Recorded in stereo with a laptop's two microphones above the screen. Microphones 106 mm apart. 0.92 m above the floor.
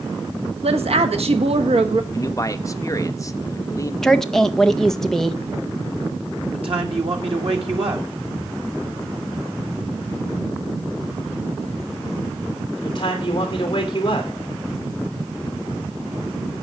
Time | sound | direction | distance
0.6 | a woman speaking | 70° right (ahead or behind) | 1.1 m
2.1 | a man speaking | 30° left (ahead or behind) | 0.6 m
4.0 | a woman speaking | 5° left (ahead or behind) | 0.5 m
6.5 | a man speaking | 60° right (ahead or behind) | 1.7 m
12.8 | a man speaking | 45° left (ahead or behind) | 3.5 m